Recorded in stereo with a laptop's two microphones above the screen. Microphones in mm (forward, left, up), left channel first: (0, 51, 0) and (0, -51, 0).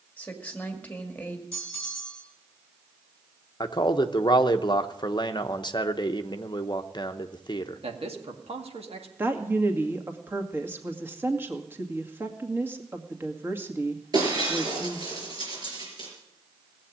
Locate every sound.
0.2 s a woman speaking: 15° left (ahead or behind), 1.9 m
1.5 s a bell: 10° left (ahead or behind), 3 m
3.6 s a man speaking: 45° left (ahead or behind), 0.8 m
7.8 s a man speaking: 75° right (ahead or behind), 2.0 m
9.2 s a woman speaking: 20° right (ahead or behind), 2 m
14.1 s breaking glass: 40° right (ahead or behind), 4.5 m